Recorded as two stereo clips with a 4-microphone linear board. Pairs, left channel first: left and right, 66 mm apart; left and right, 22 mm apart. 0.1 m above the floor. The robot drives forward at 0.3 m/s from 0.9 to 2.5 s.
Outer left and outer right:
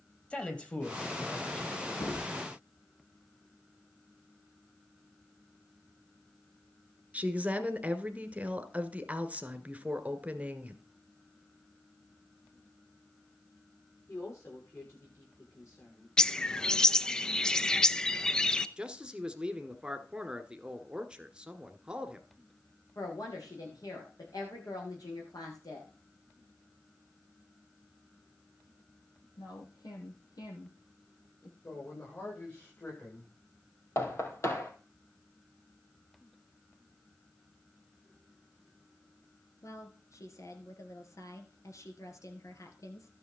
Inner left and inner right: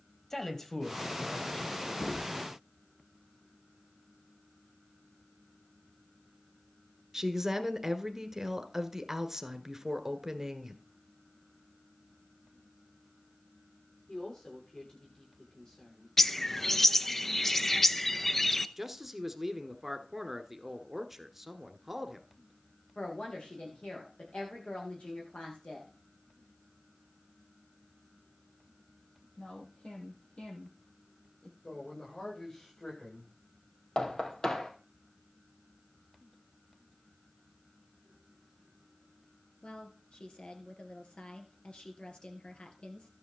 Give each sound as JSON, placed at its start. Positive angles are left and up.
{"t": 0.3, "sound": "a man speaking", "side_deg": 20, "distance_m": 2.5}
{"t": 2.0, "sound": "a thud", "side_deg": 65, "distance_m": 5.0}
{"t": 7.1, "sound": "a woman speaking", "side_deg": -20, "distance_m": 1.5}
{"t": 14.1, "sound": "a woman speaking", "side_deg": 40, "distance_m": 10.0}
{"t": 16.2, "sound": "a bird", "side_deg": 10, "distance_m": 0.6}
{"t": 18.8, "sound": "a man speaking", "side_deg": -15, "distance_m": 1.4}
{"t": 22.9, "sound": "a woman speaking", "side_deg": 65, "distance_m": 6.5}
{"t": 29.4, "sound": "a woman speaking", "side_deg": 70, "distance_m": 4.0}
{"t": 31.6, "sound": "a man speaking", "side_deg": 35, "distance_m": 9.0}
{"t": 34.0, "sound": "knocking", "side_deg": 45, "distance_m": 3.0}
{"t": 39.6, "sound": "a woman speaking", "side_deg": 50, "distance_m": 2.0}